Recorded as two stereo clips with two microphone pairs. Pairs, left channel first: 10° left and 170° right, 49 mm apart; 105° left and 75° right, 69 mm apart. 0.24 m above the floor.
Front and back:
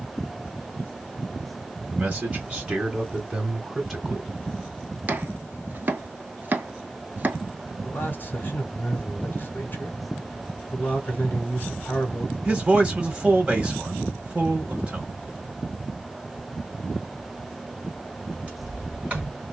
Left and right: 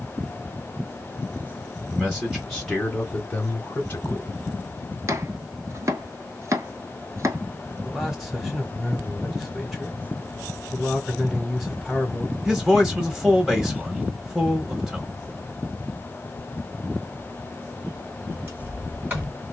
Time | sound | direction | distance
1.9 | a man speaking | 140° right | 1.3 m
5.1 | chopping | 120° right | 0.8 m
7.8 | a man speaking | 5° left | 1.4 m
12.4 | a man speaking | 140° right | 1.3 m
18.2 | a sliding door | 120° right | 1.9 m